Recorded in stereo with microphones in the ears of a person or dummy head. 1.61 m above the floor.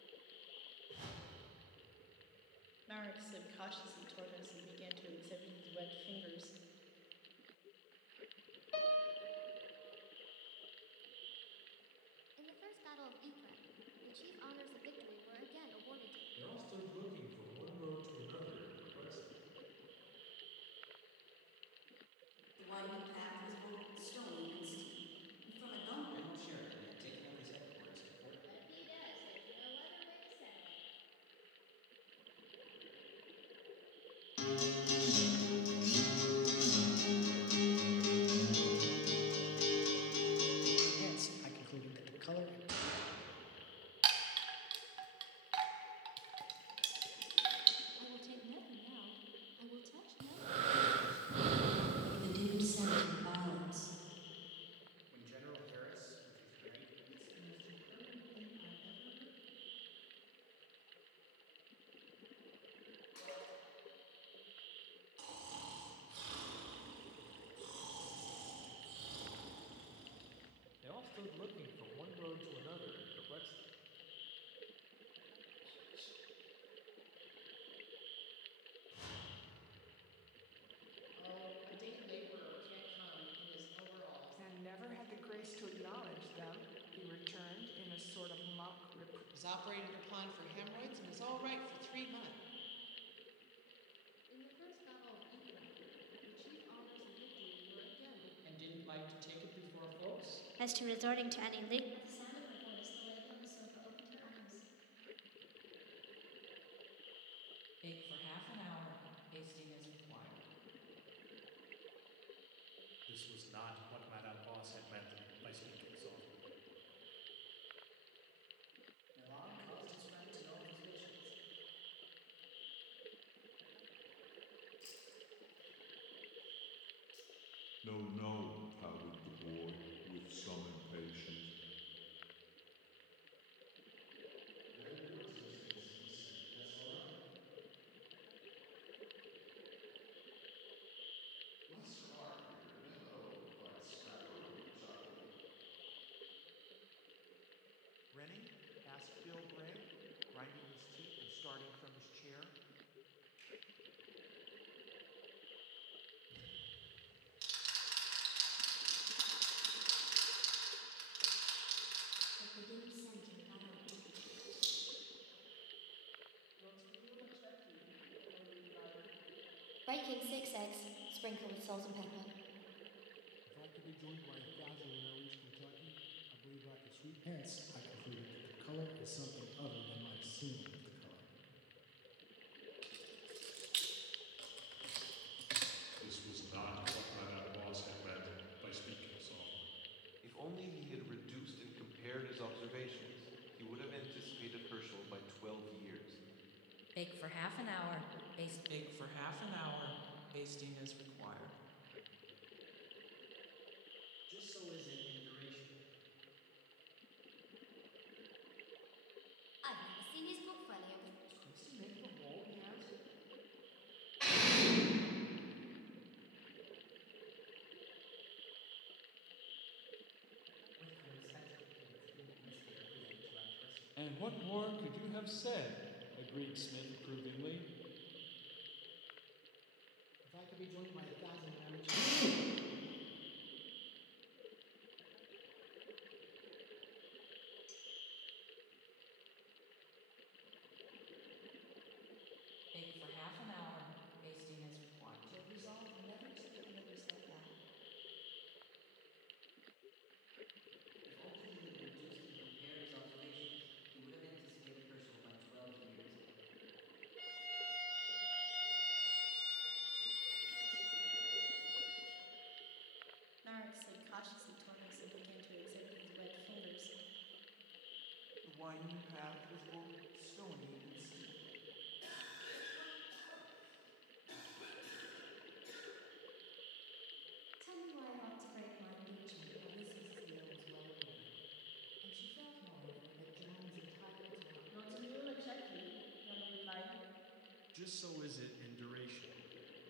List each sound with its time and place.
0.9 s a whoosh: 45° right (ahead or behind), 2 m
2.9 s a woman speaking: centre (ahead or behind), 1.1 m
8.7 s a piano: 40° left (ahead or behind), 2.0 m
12.4 s a woman speaking: 60° right (ahead or behind), 0.7 m
16.4 s a man speaking: 35° right (ahead or behind), 3 m
22.6 s a woman speaking: 75° left (ahead or behind), 4 m
26.1 s a man speaking: 85° left, 3.5 m
28.4 s a woman speaking: 60° left (ahead or behind), 0.9 m
34.4 s a guitar: 70° left (ahead or behind), 2 m
41.0 s a man speaking: 55° left (ahead or behind), 0.8 m
42.7 s a gunshot: 50° right (ahead or behind), 1.5 m
44.0 s a chime: 30° right (ahead or behind), 0.7 m
48.0 s a woman speaking: 75° right (ahead or behind), 0.6 m
50.2 s breathing: 40° right (ahead or behind), 0.6 m
52.0 s a woman speaking: 30° right (ahead or behind), 3 m
55.1 s a man speaking: 65° right (ahead or behind), 1.8 m
57.1 s a woman speaking: 40° left (ahead or behind), 3.5 m
63.1 s dishes clattering: 55° left (ahead or behind), 3 m
65.2 s snoring: 60° right (ahead or behind), 2.5 m
70.8 s a man speaking: 10° right (ahead or behind), 0.9 m
75.6 s whispering: 25° left (ahead or behind), 1.6 m
78.9 s a whoosh: 60° left (ahead or behind), 4 m
81.2 s a woman speaking: 60° left (ahead or behind), 1.9 m
84.4 s a woman speaking: centre (ahead or behind), 0.9 m
89.3 s a woman speaking: 40° right (ahead or behind), 1.1 m
94.3 s a woman speaking: 65° left (ahead or behind), 1.0 m
98.4 s a woman speaking: 60° right (ahead or behind), 1.8 m
100.6 s a woman speaking: 75° right (ahead or behind), 0.6 m
101.9 s a woman speaking: 80° left, 4.5 m
107.8 s a woman speaking: 45° left (ahead or behind), 1.4 m
113.1 s a man speaking: 50° right (ahead or behind), 1.2 m
119.2 s a man speaking: 55° right (ahead or behind), 2.5 m
124.8 s chewing: 60° left (ahead or behind), 2 m
127.8 s a man speaking: 40° left (ahead or behind), 0.6 m
134.7 s a man speaking: 55° right (ahead or behind), 4 m
141.7 s a man speaking: 15° left (ahead or behind), 3.5 m
148.1 s a man speaking: 15° left (ahead or behind), 0.6 m
153.4 s a finger snap: 40° left (ahead or behind), 3.5 m
156.3 s ticking: 60° right (ahead or behind), 2 m
162.4 s a woman speaking: 30° left (ahead or behind), 3 m
163.9 s a camera shutter: 65° right (ahead or behind), 2.5 m
166.6 s a woman speaking: 30° left (ahead or behind), 4 m
169.9 s a woman speaking: 20° right (ahead or behind), 1.1 m
173.5 s a man speaking: 25° left (ahead or behind), 0.7 m
177.2 s a man speaking: 30° left (ahead or behind), 0.7 m
182.8 s keys jangling: 40° right (ahead or behind), 0.6 m
186.0 s a man speaking: 60° right (ahead or behind), 2.5 m
190.2 s a man speaking: 10° right (ahead or behind), 1.3 m
196.9 s a woman speaking: 40° left (ahead or behind), 0.6 m
198.7 s a woman speaking: 85° right, 1.2 m
204.3 s a man speaking: 5° right (ahead or behind), 4 m
209.6 s a woman speaking: 65° left (ahead or behind), 1.4 m
211.3 s a man speaking: 25° right (ahead or behind), 0.9 m
214.2 s a drill: centre (ahead or behind), 4.5 m
220.8 s a man speaking: 10° left (ahead or behind), 1.9 m
224.0 s a man speaking: 25° left (ahead or behind), 0.9 m
230.2 s a man speaking: 25° left (ahead or behind), 1.6 m
231.9 s a drill: 60° left (ahead or behind), 1.8 m
237.7 s a clink: 50° left (ahead or behind), 4 m
242.7 s a woman speaking: 20° left (ahead or behind), 2 m
245.3 s a woman speaking: 35° right (ahead or behind), 1.1 m
251.1 s a man speaking: centre (ahead or behind), 3 m
257.2 s a violin: 10° left (ahead or behind), 1.1 m
263.4 s a woman speaking: 70° right (ahead or behind), 1.2 m
268.5 s a woman speaking: 20° right (ahead or behind), 1.3 m
272.0 s a cough: 80° left, 1.7 m
277.6 s a woman speaking: 70° right (ahead or behind), 1.2 m
279.6 s a woman speaking: 50° right (ahead or behind), 1.3 m
284.7 s a woman speaking: 10° left (ahead or behind), 1.9 m
287.7 s a man speaking: 60° right (ahead or behind), 0.7 m